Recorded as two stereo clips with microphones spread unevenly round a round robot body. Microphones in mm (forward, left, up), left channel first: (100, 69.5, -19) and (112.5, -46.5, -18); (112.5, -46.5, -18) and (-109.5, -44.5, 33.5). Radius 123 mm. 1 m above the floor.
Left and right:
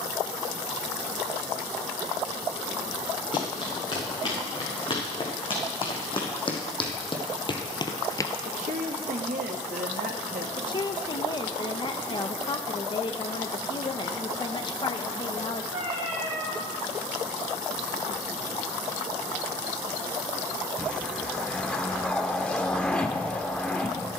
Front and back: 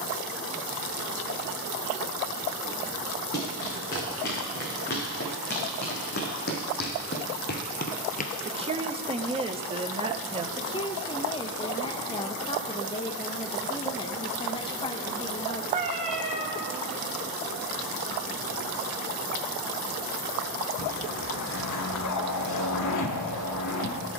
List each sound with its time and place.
3.3 s running footsteps: 55° left, 7 m
8.4 s a woman speaking: 115° right, 1.1 m
10.6 s a woman speaking: 55° left, 0.8 m
15.7 s a cat meowing: 125° right, 3 m
20.8 s a whoosh: 15° left, 1.7 m